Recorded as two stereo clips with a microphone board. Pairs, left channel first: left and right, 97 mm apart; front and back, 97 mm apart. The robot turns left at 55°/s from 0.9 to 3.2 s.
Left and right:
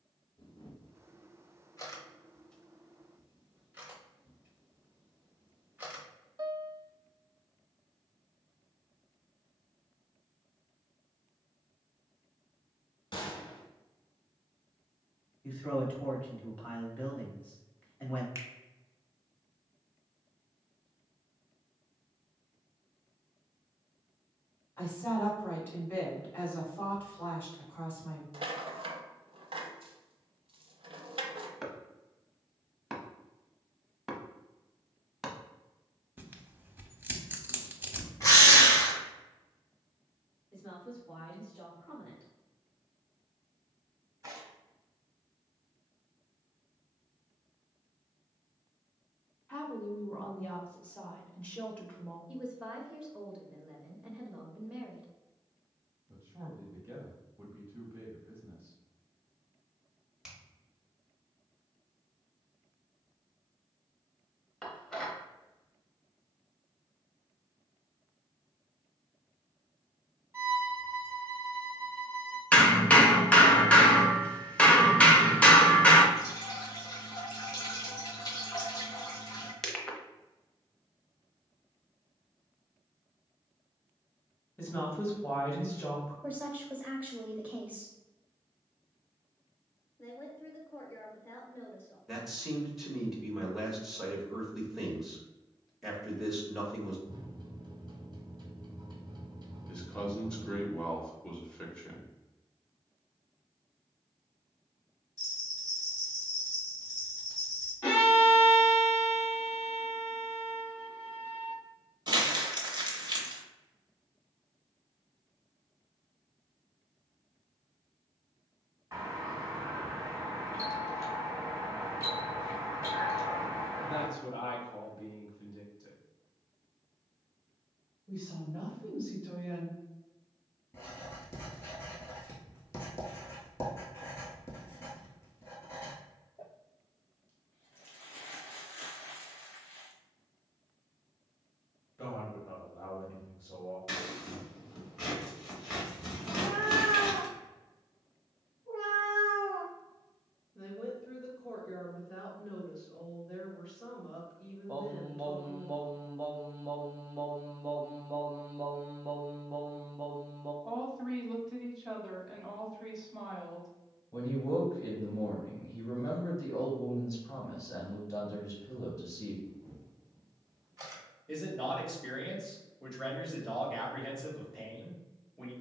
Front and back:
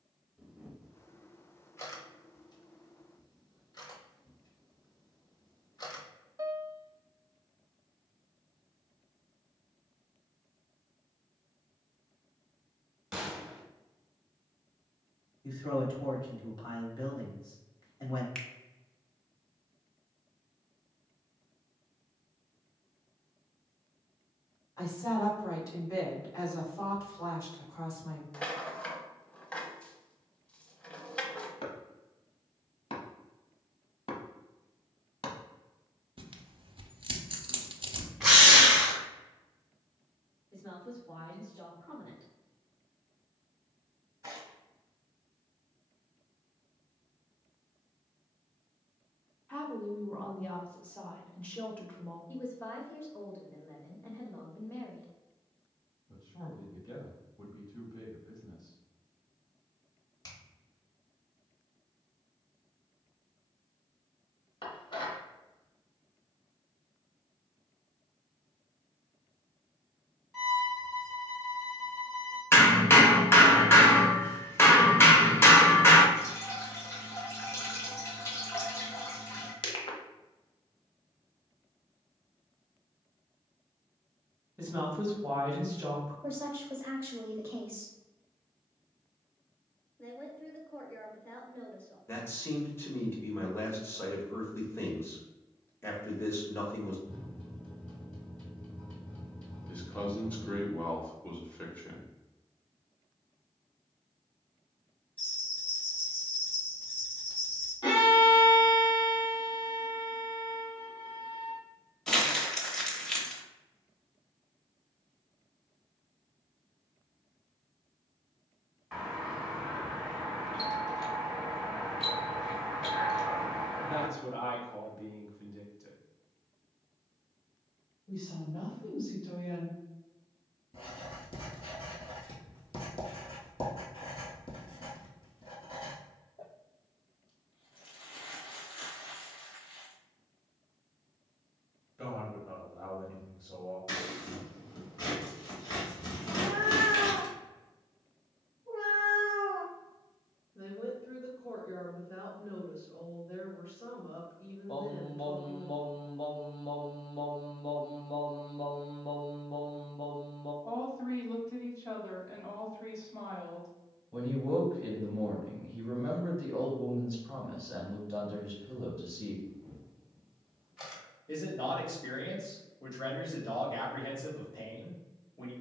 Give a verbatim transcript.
You throw a torch into a pile of buildings, and when I sat upright in bed as a thought flashed across my... His mouth was wide, his jaw prominent. Happily, we were on the opposite side and sheltered from all. He was five years older than Levin and had long been married. But surely the ghetto would be too big a business. His mouth was wide, his jaw... For such was actually the case. They went through the courtyard without notice. That seemed to me to be my last sight of earthly things. After this, nothing was... His cousin's great wealth was a fiction. That's what I call being vindictive. We saw nothing, citoyen. God would not allow anything so awful. They went through the courtyard without notice, although there were some up even bum, then bum, talking... Bum, bum, bum, bum, bum, bum, bum, bum, bum, bum, bum. All three looked at each other, and all three smiled. When he woke in the morning, he remembered the old woman's promise and looked under his pillow to see... Is it not experience which renders a dog apprehensive of pain? When you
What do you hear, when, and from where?
0.4 s a camera shutter: 100° left, 0.9 m; by 6.0 s 25° right, 0.9 m
6.4 s a piano: 125° right, 0.5 m
13.1 s a gunshot: 95° left, 0.9 m
15.4 s a man speaking: 20° left, 1.6 m
18.4 s a finger snap: 75° right, 0.7 m
24.8 s a woman speaking: 30° left, 1.7 m
28.3 s a rattle: 75° right, 0.6 m
31.6 s chopping: straight ahead, 0.8 m
36.2 s tearing paper: 155° right, 0.5 m
38.2 s a drill: 90° left, 1.3 m
40.5 s a woman speaking: 20° left, 1.9 m
44.2 s tearing paper: 135° right, 1.0 m
49.5 s a woman speaking: 45° left, 0.9 m
52.3 s a woman speaking: 25° right, 1.0 m
56.1 s a man speaking: 30° right, 1.5 m
60.2 s a finger snap: 10° right, 1.3 m
64.6 s dishes clattering: 10° left, 1.0 m
70.3 s a violin: 80° right, 1.2 m
72.5 s hammering: 30° left, 0.7 m
76.2 s dripping: 50° left, 1.5 m
79.6 s crushing: 5° left, 0.7 m
84.6 s a woman speaking: 140° left, 1.0 m
86.2 s a woman speaking: 145° right, 1.2 m
90.0 s a woman speaking: 55° left, 1.1 m
92.1 s a man speaking: 5° right, 1.1 m
97.1 s a microwave: 75° right, 1.7 m
99.7 s a man speaking: 35° left, 0.9 m
105.2 s a bell: 55° left, 1.7 m
107.8 s a violin: 30° left, 1.9 m
112.1 s crumpling: 80° right, 0.8 m
118.9 s a doorbell: 95° right, 1.5 m
123.8 s a man speaking: 55° left, 2.0 m
128.1 s a woman speaking: 10° right, 1.6 m
130.7 s writing: 30° left, 1.2 m
136.4 s crumpling: 20° left, 1.4 m
142.0 s a man speaking: 75° left, 1.5 m
143.9 s scissors: 5° left, 1.6 m
146.3 s a cat meowing: 35° left, 1.9 m
150.6 s a woman speaking: 20° left, 1.4 m
154.7 s singing: 25° right, 0.5 m
160.6 s a woman speaking: straight ahead, 1.4 m
164.1 s a man speaking: 100° left, 1.2 m
169.4 s a camera shutter: 100° right, 1.4 m
171.3 s a man speaking: 5° left, 1.8 m